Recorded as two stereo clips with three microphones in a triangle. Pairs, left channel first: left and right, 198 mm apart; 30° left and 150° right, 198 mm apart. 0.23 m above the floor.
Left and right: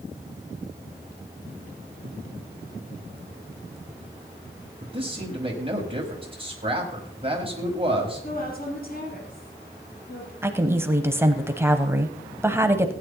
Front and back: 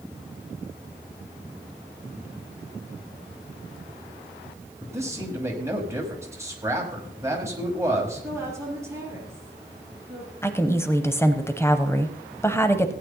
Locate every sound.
4.8 s a man speaking: 90° right, 1.7 m
8.2 s a woman speaking: 135° left, 4.5 m
10.4 s a woman speaking: 30° right, 1.0 m